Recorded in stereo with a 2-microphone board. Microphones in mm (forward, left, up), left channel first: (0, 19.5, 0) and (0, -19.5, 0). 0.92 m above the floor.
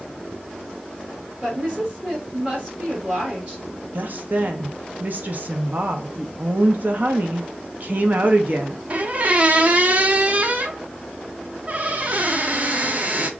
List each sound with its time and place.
1.4 s a woman speaking: 30° right (ahead or behind), 1.8 m
4.0 s a woman speaking: 50° right (ahead or behind), 0.9 m
8.9 s a squeak: 45° right (ahead or behind), 0.5 m